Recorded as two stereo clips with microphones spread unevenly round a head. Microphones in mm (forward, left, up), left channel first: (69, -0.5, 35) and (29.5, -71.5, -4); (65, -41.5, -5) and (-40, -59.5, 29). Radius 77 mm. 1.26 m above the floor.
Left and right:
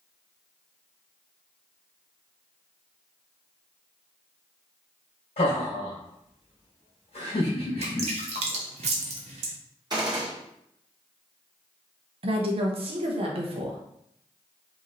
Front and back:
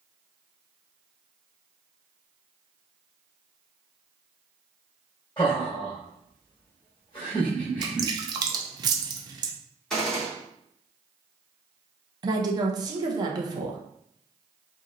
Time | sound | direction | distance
5.4 | laughter | 85° left | 1.8 m
7.8 | dripping | 150° right | 0.7 m
9.9 | a gunshot | 80° right | 2 m
12.2 | a woman speaking | 120° right | 0.9 m